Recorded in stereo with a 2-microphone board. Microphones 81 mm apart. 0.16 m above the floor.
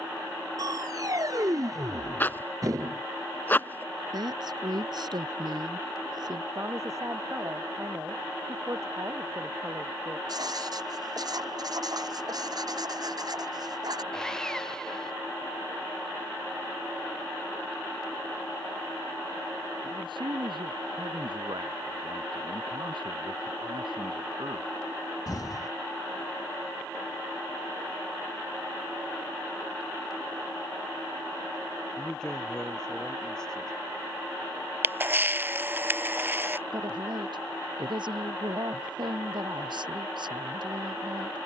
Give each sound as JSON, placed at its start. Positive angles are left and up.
{"t": 0.6, "sound": "crushing", "side_deg": -45}
{"t": 2.2, "sound": "a zipper", "side_deg": 25}
{"t": 4.1, "sound": "a woman speaking", "side_deg": -60}
{"t": 6.5, "sound": "a woman speaking", "side_deg": -35}
{"t": 10.3, "sound": "writing", "side_deg": -50}
{"t": 14.1, "sound": "sawing", "side_deg": 10}
{"t": 19.8, "sound": "a man speaking", "side_deg": -70}
{"t": 25.3, "sound": "an explosion", "side_deg": 50}
{"t": 32.0, "sound": "a man speaking", "side_deg": 5}
{"t": 34.8, "sound": "a camera shutter", "side_deg": -25}
{"t": 36.7, "sound": "a woman speaking", "side_deg": -70}